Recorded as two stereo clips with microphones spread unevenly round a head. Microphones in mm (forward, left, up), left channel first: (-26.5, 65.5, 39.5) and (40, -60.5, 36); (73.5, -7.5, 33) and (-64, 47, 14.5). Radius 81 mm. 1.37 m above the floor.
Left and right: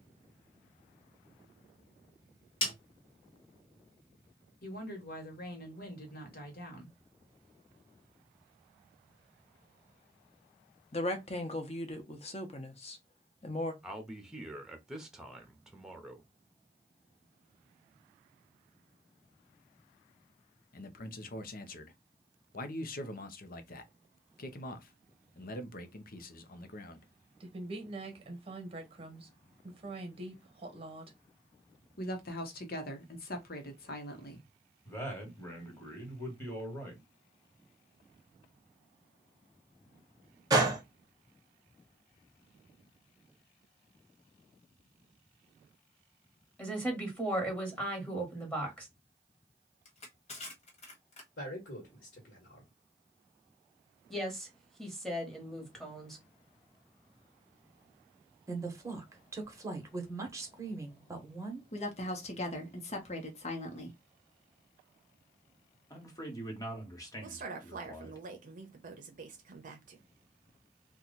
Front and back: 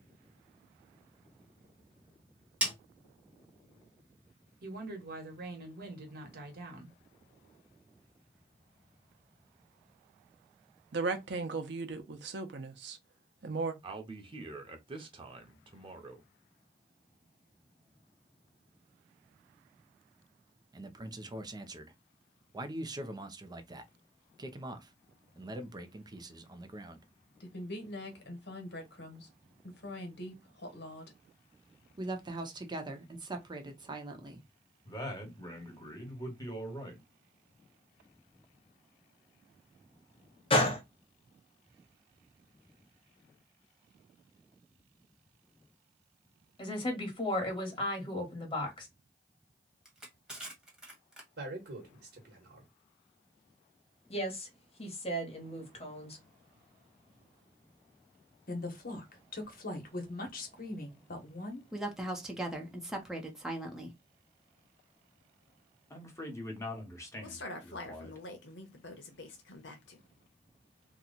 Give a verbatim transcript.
He wondered why the rain and wind did not die down. The rectangle viewed it with soberness, and more. I'll be here at this time tomorrow. And the prince's horse answered, Why do you serve a monster like that? Kick him off, and let him break in pieces on the ground. Dip in beaten egg and fine breadcrumbs, and fry in deep, hot lard. We left the house together and separated silently. That, Rand agreed, would be all right. As I said before, it was I who opened the box. Very good, Mister Glenarm. Yes, he said in moved tones. Then the flock took flight with much screaming, but one... We left the house together and separated silently. I'm afraid you would not understand. We'll start our flyer from the lake and leave the boat as a base to come back to.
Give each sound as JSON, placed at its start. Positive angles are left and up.
{"t": 2.6, "sound": "a snare drum", "azimuth_deg": 70, "distance_m": 1.8}
{"t": 4.6, "sound": "a woman speaking", "azimuth_deg": 140, "distance_m": 1.4}
{"t": 10.9, "sound": "a woman speaking", "azimuth_deg": 170, "distance_m": 0.8}
{"t": 13.8, "sound": "a man speaking", "azimuth_deg": -150, "distance_m": 0.7}
{"t": 20.7, "sound": "a man speaking", "azimuth_deg": 95, "distance_m": 0.7}
{"t": 27.4, "sound": "a woman speaking", "azimuth_deg": -10, "distance_m": 1.3}
{"t": 32.0, "sound": "a woman speaking", "azimuth_deg": 95, "distance_m": 1.0}
{"t": 34.9, "sound": "a man speaking", "azimuth_deg": 45, "distance_m": 1.6}
{"t": 40.5, "sound": "a gunshot", "azimuth_deg": -5, "distance_m": 0.7}
{"t": 46.6, "sound": "a woman speaking", "azimuth_deg": 40, "distance_m": 1.5}
{"t": 49.9, "sound": "crushing", "azimuth_deg": 70, "distance_m": 1.4}
{"t": 51.4, "sound": "a man speaking", "azimuth_deg": 140, "distance_m": 1.4}
{"t": 54.1, "sound": "a woman speaking", "azimuth_deg": 30, "distance_m": 1.4}
{"t": 58.5, "sound": "a woman speaking", "azimuth_deg": 5, "distance_m": 1.3}
{"t": 61.7, "sound": "a woman speaking", "azimuth_deg": 70, "distance_m": 0.9}
{"t": 65.9, "sound": "a man speaking", "azimuth_deg": 50, "distance_m": 1.4}
{"t": 67.2, "sound": "a woman speaking", "azimuth_deg": -25, "distance_m": 0.8}